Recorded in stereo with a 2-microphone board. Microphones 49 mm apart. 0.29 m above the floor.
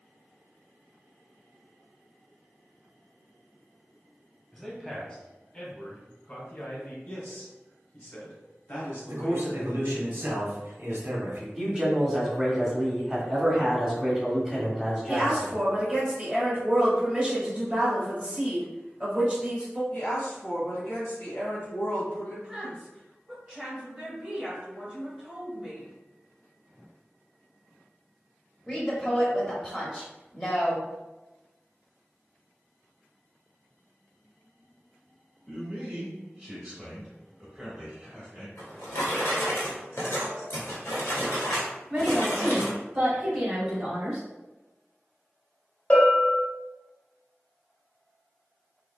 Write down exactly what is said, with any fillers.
As they passed, Edward caught the eye of Ethan. Yes, he said. That is the, the course of evolution itself is their refuge. Few generals as great as Lee have ever had as great a lieutenant as Jackson. He asked for, but against the errant world, permission to do battle for the seed, of which these folk... He asked for, but against the errant world, permission... Hans, what chance would there be after what you have told me? Read the poet with a punch. No. To me, she exclaimed, apparently half-naked. Ready by team, but Hippie and I will do the honors.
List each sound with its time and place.
4.5 s a man speaking: 10° left (ahead or behind), 1.1 m; by 7.0 s 45° left (ahead or behind), 2 m
7.0 s a man speaking: 45° left (ahead or behind), 1.8 m
9.1 s a man speaking: 50° right (ahead or behind), 1.6 m
11.6 s a man speaking: 10° right (ahead or behind), 1.3 m
15.1 s a woman speaking: 20° right (ahead or behind), 1.3 m
19.9 s a woman speaking: 50° left (ahead or behind), 1.8 m
22.4 s a woman speaking: 20° right (ahead or behind), 1.3 m
28.7 s a woman speaking: 20° left (ahead or behind), 0.9 m
35.5 s a man speaking: 25° right (ahead or behind), 1.1 m
38.6 s a drawer: 70° left (ahead or behind), 1.3 m
41.9 s a woman speaking: 25° right (ahead or behind), 1.7 m
45.9 s a bell: 35° left (ahead or behind), 1.6 m